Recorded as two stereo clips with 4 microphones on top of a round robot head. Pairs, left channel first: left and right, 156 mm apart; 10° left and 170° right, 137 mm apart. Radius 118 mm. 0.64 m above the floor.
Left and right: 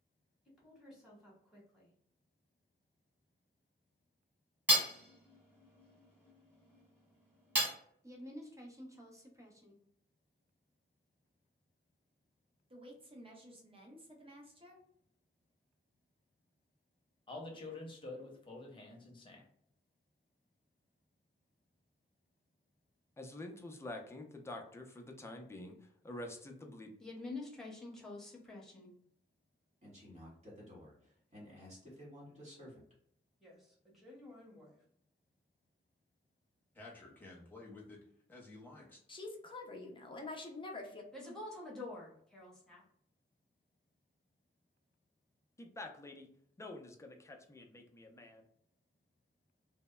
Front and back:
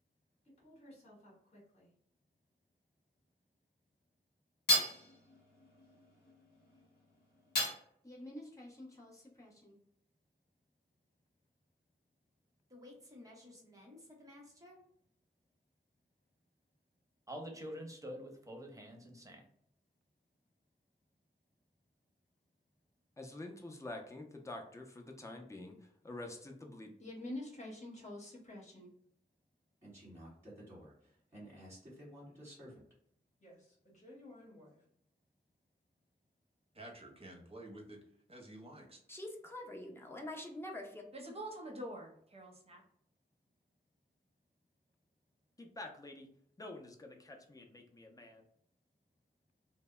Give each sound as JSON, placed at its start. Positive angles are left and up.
{"t": 0.5, "sound": "a woman speaking", "azimuth_deg": -5, "distance_m": 1.3}
{"t": 4.7, "sound": "hammering", "azimuth_deg": -10, "distance_m": 1.2}
{"t": 8.0, "sound": "a woman speaking", "azimuth_deg": -35, "distance_m": 0.8}
{"t": 12.7, "sound": "a woman speaking", "azimuth_deg": -120, "distance_m": 0.7}
{"t": 17.3, "sound": "a man speaking", "azimuth_deg": 130, "distance_m": 0.7}
{"t": 23.2, "sound": "a man speaking", "azimuth_deg": 40, "distance_m": 0.5}
{"t": 27.0, "sound": "a woman speaking", "azimuth_deg": 5, "distance_m": 1.0}
{"t": 29.8, "sound": "a man speaking", "azimuth_deg": -100, "distance_m": 1.5}
{"t": 33.4, "sound": "a woman speaking", "azimuth_deg": 0, "distance_m": 1.0}
{"t": 36.8, "sound": "a man speaking", "azimuth_deg": 165, "distance_m": 0.8}
{"t": 39.1, "sound": "a woman speaking", "azimuth_deg": 70, "distance_m": 0.6}
{"t": 41.1, "sound": "a woman speaking", "azimuth_deg": 175, "distance_m": 0.8}
{"t": 45.6, "sound": "a man speaking", "azimuth_deg": 40, "distance_m": 0.5}